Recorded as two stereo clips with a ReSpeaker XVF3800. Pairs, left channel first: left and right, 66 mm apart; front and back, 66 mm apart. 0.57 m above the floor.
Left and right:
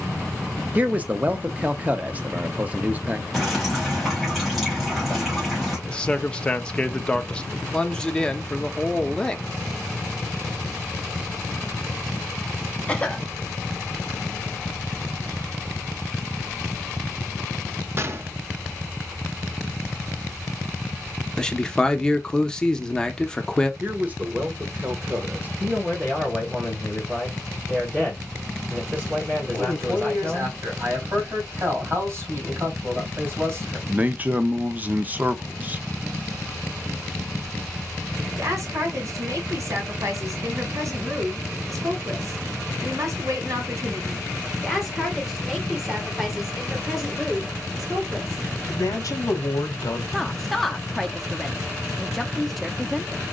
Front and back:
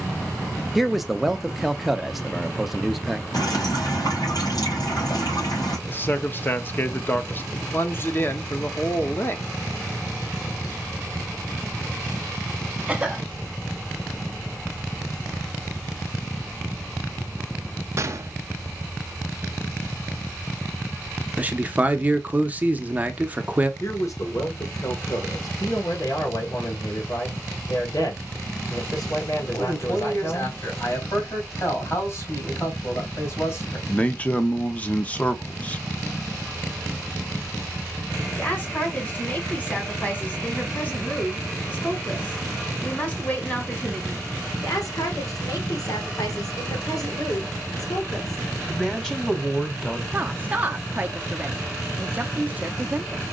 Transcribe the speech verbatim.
Here was the Wealth of Calcutta, as the Mariposa News packed. The circumstance gave the darkness. Plunged it in for the whole thing. There should be five-year closed seasons enacted for Quip. Here was the Wealth of Calcutta. Do you know where they are, white woman? He replied. They are dead. And if this white man does not do as I tell him, after, I have heard her tell how sweet and comfortable that place was to her. Nature moves in circles. To ask Carthage to make these sacrifices in her present mood is hopeless. We must wait an opportunity. To ask Carthage to make these sacrifices in her present mood is hopeless. Imagine the Lord God. Stop, stop, cried Mister Reynolds. The jumping chair presenter.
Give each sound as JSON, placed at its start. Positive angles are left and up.
{"t": 0.8, "sound": "a man speaking", "azimuth_deg": -95, "distance_m": 0.6}
{"t": 3.3, "sound": "dripping", "azimuth_deg": 0, "distance_m": 3.0}
{"t": 5.9, "sound": "a man speaking", "azimuth_deg": 25, "distance_m": 0.7}
{"t": 7.5, "sound": "a man speaking", "azimuth_deg": 20, "distance_m": 0.7}
{"t": 12.9, "sound": "a cough", "azimuth_deg": 135, "distance_m": 1.2}
{"t": 18.0, "sound": "a gunshot", "azimuth_deg": -135, "distance_m": 0.6}
{"t": 21.4, "sound": "a man speaking", "azimuth_deg": 155, "distance_m": 0.8}
{"t": 23.8, "sound": "a man speaking", "azimuth_deg": -30, "distance_m": 1.5}
{"t": 25.6, "sound": "a man speaking", "azimuth_deg": -20, "distance_m": 3.0}
{"t": 29.5, "sound": "a man speaking", "azimuth_deg": -45, "distance_m": 3.0}
{"t": 33.9, "sound": "a man speaking", "azimuth_deg": -50, "distance_m": 0.7}
{"t": 38.4, "sound": "a woman speaking", "azimuth_deg": -60, "distance_m": 2.0}
{"t": 44.6, "sound": "a woman speaking", "azimuth_deg": -5, "distance_m": 2.5}
{"t": 48.7, "sound": "a man speaking", "azimuth_deg": 85, "distance_m": 1.7}
{"t": 50.1, "sound": "a woman speaking", "azimuth_deg": 180, "distance_m": 0.6}